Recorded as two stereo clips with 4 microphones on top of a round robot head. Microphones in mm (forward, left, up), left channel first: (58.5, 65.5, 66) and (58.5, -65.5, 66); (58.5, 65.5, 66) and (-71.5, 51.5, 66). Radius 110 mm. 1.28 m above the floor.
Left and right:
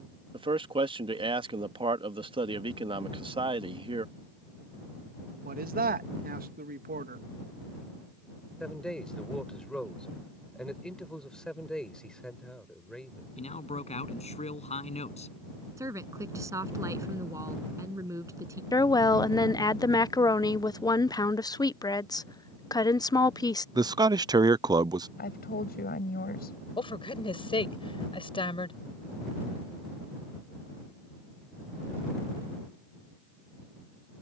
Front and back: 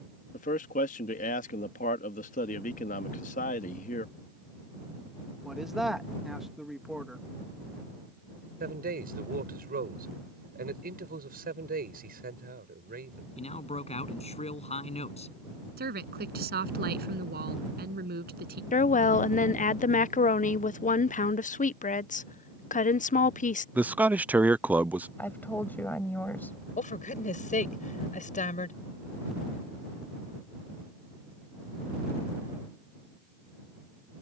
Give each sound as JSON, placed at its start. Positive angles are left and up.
{"t": 0.3, "sound": "a man speaking", "azimuth_deg": -35}
{"t": 5.4, "sound": "a man speaking", "azimuth_deg": -85}
{"t": 8.6, "sound": "a man speaking", "azimuth_deg": 175}
{"t": 13.4, "sound": "a man speaking", "azimuth_deg": 50}
{"t": 15.8, "sound": "a woman speaking", "azimuth_deg": -165}
{"t": 18.7, "sound": "a woman speaking", "azimuth_deg": 30}
{"t": 23.8, "sound": "a man speaking", "azimuth_deg": -105}
{"t": 25.2, "sound": "a woman speaking", "azimuth_deg": 85}
{"t": 26.8, "sound": "a woman speaking", "azimuth_deg": 35}